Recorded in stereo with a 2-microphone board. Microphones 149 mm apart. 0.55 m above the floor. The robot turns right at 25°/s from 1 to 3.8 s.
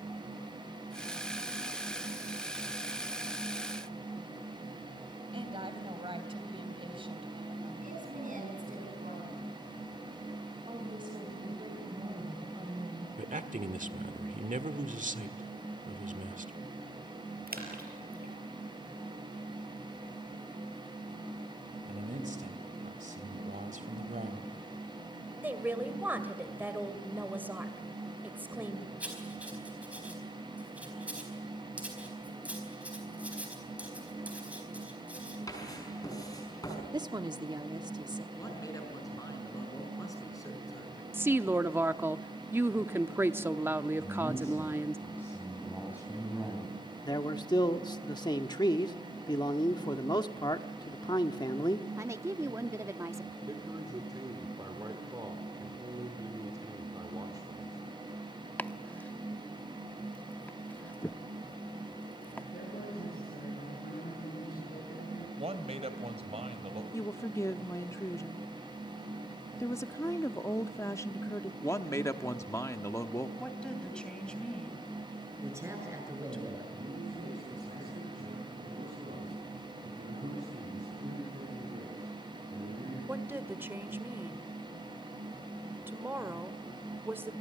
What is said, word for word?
And I've no right to be impatient. It's minutes to be born. But acting in this manner, he never loses sight of his master. In an instant, Hexen rose from the ground. They really wanted it, that old Noah's Ark, exclaimed This one is the youngest, he said. What made up one's mind about what must be certain time? See, Lord of Arkle, you who can prate so loudly of cods and lions. There were still the same trees, belonging for the most part to the pine family. I may give you one bit of advice. Victories attained by right thought can only be maintained by watchfulness. One made up one's mind the local. You will forgive my intrusion. There was a kind of old-fashioned courtesy. One made up one's mind the lone wolf. What did the change mean? We tapped at the window. What did the change mean? Tomorrow was the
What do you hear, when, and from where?
5.3 s a woman speaking: 35° right (ahead or behind), 3 m
7.8 s a woman speaking: 60° right (ahead or behind), 5 m
10.7 s a woman speaking: 35° right (ahead or behind), 3 m
13.2 s a man speaking: 60° right (ahead or behind), 1.4 m
17.5 s a splash: 90° right, 4.5 m
21.9 s a man speaking: 60° right (ahead or behind), 3 m
25.4 s a woman speaking: 10° right (ahead or behind), 2 m
29.0 s writing: 10° right (ahead or behind), 4.5 m
35.5 s writing: 25° left (ahead or behind), 6 m
36.9 s a woman speaking: 30° right (ahead or behind), 1.0 m
38.3 s a man speaking: 20° left (ahead or behind), 6 m
41.1 s a woman speaking: 15° right (ahead or behind), 0.6 m
44.0 s a man speaking: 10° right (ahead or behind), 4.5 m
47.0 s a man speaking: 30° left (ahead or behind), 1.0 m
51.9 s a woman speaking: 20° right (ahead or behind), 0.6 m
53.5 s a man speaking: 25° right (ahead or behind), 2.0 m
58.6 s chopping: 10° left (ahead or behind), 0.6 m
62.5 s a man speaking: 80° left, 8 m
65.4 s a man speaking: 45° right (ahead or behind), 2 m
66.9 s a woman speaking: 20° left (ahead or behind), 0.6 m
71.6 s a man speaking: 20° left (ahead or behind), 1.0 m
73.4 s a woman speaking: 5° left (ahead or behind), 3 m
75.4 s a man speaking: 20° right (ahead or behind), 7 m
76.7 s a man speaking: 60° right (ahead or behind), 8 m
83.1 s a woman speaking: 15° right (ahead or behind), 1.5 m